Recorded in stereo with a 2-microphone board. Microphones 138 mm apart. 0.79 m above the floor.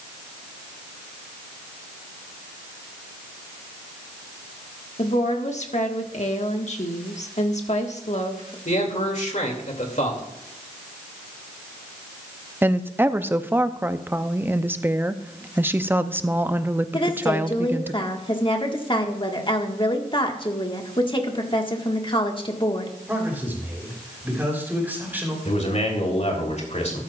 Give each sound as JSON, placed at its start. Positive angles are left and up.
{"t": 5.0, "sound": "a woman speaking", "side_deg": 55, "distance_m": 1.7}
{"t": 8.7, "sound": "a man speaking", "side_deg": 60, "distance_m": 2.5}
{"t": 12.6, "sound": "a woman speaking", "side_deg": -15, "distance_m": 0.7}
{"t": 16.9, "sound": "a woman speaking", "side_deg": 35, "distance_m": 1.7}
{"t": 23.1, "sound": "a man speaking", "side_deg": -15, "distance_m": 5.5}
{"t": 25.4, "sound": "a man speaking", "side_deg": 55, "distance_m": 4.0}